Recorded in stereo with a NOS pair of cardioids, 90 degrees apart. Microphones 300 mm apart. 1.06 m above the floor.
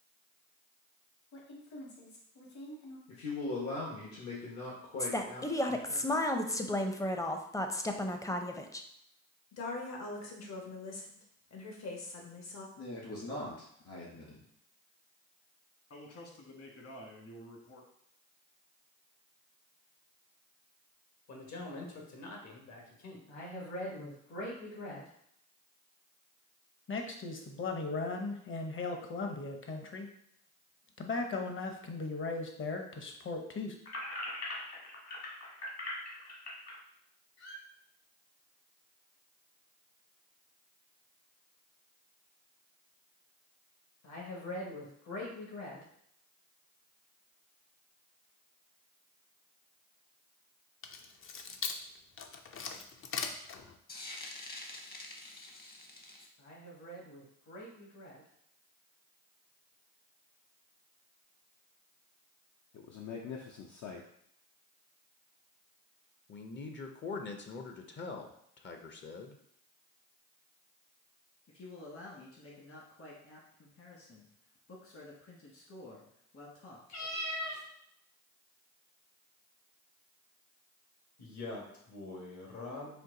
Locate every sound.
1.3 s a woman speaking: 65° left, 2.0 m
3.1 s a man speaking: 70° left, 1.2 m
5.0 s a woman speaking: 10° left, 0.6 m
9.5 s a woman speaking: 65° left, 1.3 m
12.8 s a man speaking: 60° left, 2.5 m
15.9 s a man speaking: 50° left, 1.4 m
21.3 s a man speaking: 65° left, 1.4 m
23.3 s a man speaking: 65° left, 2 m
26.9 s a man speaking: 45° left, 0.9 m
33.9 s keys jangling: 55° left, 1.6 m
37.4 s a squeak: 65° left, 2 m
44.0 s a man speaking: 65° left, 1.6 m
50.8 s keys jangling: 45° left, 0.5 m
53.9 s frying: 35° left, 0.9 m
56.4 s a man speaking: 65° left, 2 m
62.7 s a man speaking: 65° left, 0.7 m
66.3 s a man speaking: 40° left, 0.6 m
71.5 s a man speaking: 50° left, 1.5 m
76.9 s a cat meowing: 65° left, 1.5 m
81.2 s a man speaking: 65° left, 1.6 m